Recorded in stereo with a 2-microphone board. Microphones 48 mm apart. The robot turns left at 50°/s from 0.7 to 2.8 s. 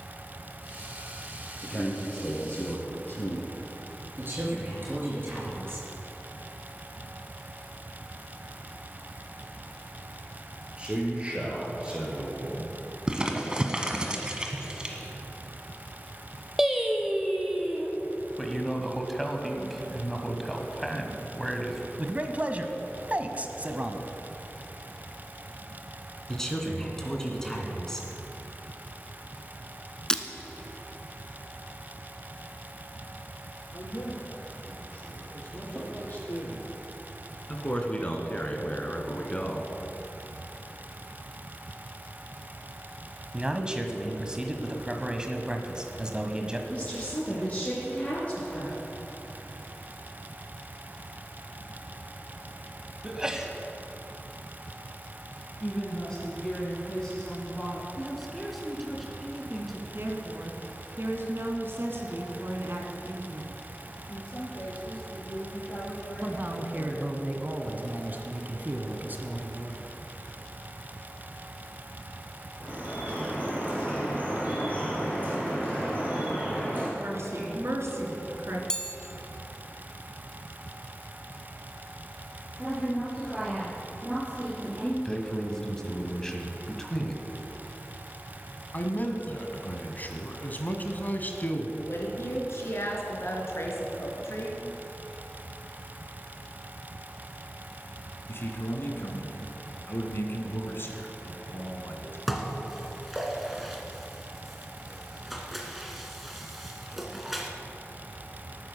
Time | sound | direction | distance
1.6 | a man speaking | 165° right | 5.5 m
4.2 | a woman speaking | 50° right (ahead or behind) | 4.5 m
10.8 | a man speaking | 20° right (ahead or behind) | 4.5 m
13.1 | crumpling | 20° right (ahead or behind) | 1.5 m
16.6 | singing | 5° right (ahead or behind) | 2 m
18.4 | a man speaking | centre (ahead or behind) | 1.5 m
22.0 | a man speaking | 30° right (ahead or behind) | 1.1 m
26.3 | a woman speaking | 10° left (ahead or behind) | 2.5 m
30.1 | breaking glass | 15° left (ahead or behind) | 1.0 m
33.7 | a man speaking | 45° left (ahead or behind) | 6 m
35.8 | a crack | 20° left (ahead or behind) | 5 m
37.5 | a man speaking | 25° left (ahead or behind) | 2 m
43.3 | a man speaking | 15° right (ahead or behind) | 1.3 m
46.7 | a woman speaking | 25° left (ahead or behind) | 4 m
53.0 | a sneeze | 15° right (ahead or behind) | 1.1 m
55.6 | a woman speaking | 15° left (ahead or behind) | 2 m
58.0 | a woman speaking | centre (ahead or behind) | 2.5 m
59.9 | a woman speaking | 55° right (ahead or behind) | 2 m
64.1 | a woman speaking | 30° left (ahead or behind) | 4.5 m
66.2 | a man speaking | 40° right (ahead or behind) | 1.6 m
72.6 | dripping | 40° right (ahead or behind) | 5 m
77.0 | a woman speaking | 65° right (ahead or behind) | 3 m
78.7 | a chime | 15° left (ahead or behind) | 1.5 m
82.6 | a woman speaking | 15° right (ahead or behind) | 5 m
85.0 | a man speaking | 15° left (ahead or behind) | 1.6 m
88.7 | a man speaking | 40° left (ahead or behind) | 1.5 m
91.8 | a woman speaking | 65° left (ahead or behind) | 3.5 m
98.3 | a man speaking | 55° left (ahead or behind) | 2.0 m
102.3 | dishes clattering | 5° right (ahead or behind) | 1.8 m